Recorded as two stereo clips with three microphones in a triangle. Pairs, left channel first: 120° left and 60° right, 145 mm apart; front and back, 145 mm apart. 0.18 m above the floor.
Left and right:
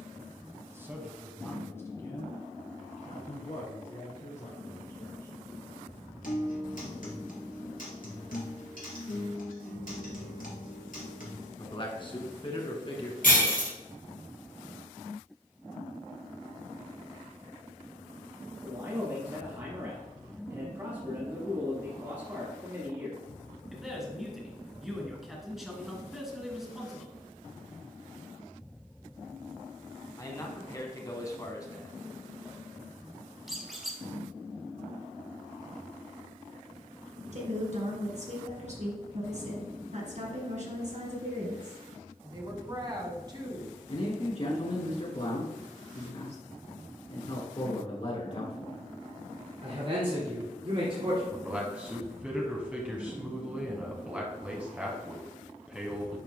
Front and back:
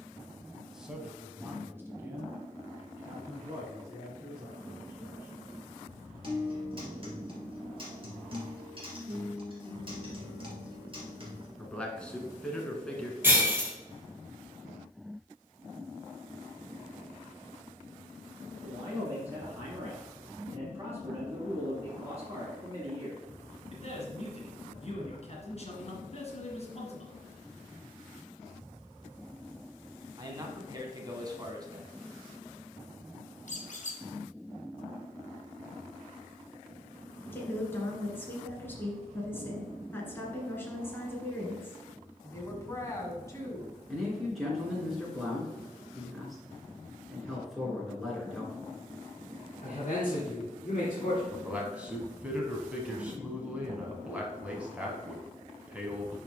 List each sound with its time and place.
0.7 s a man speaking: 95° right, 1.1 m; by 5.3 s 115° left, 3 m
6.2 s a guitar: 130° left, 2 m
11.6 s a man speaking: 80° left, 1.5 m
13.2 s breaking glass: 105° left, 2 m
18.6 s a man speaking: 110° right, 1.7 m
23.7 s a man speaking: 30° left, 1.9 m
30.2 s a man speaking: 155° left, 1.2 m
33.5 s a squeak: 30° left, 1.3 m
37.3 s a woman speaking: 75° right, 2 m
42.2 s a woman speaking: 45° right, 1.5 m
43.9 s a man speaking: 90° left, 3 m
49.6 s a man speaking: 30° right, 2 m
51.3 s a man speaking: 120° right, 1.0 m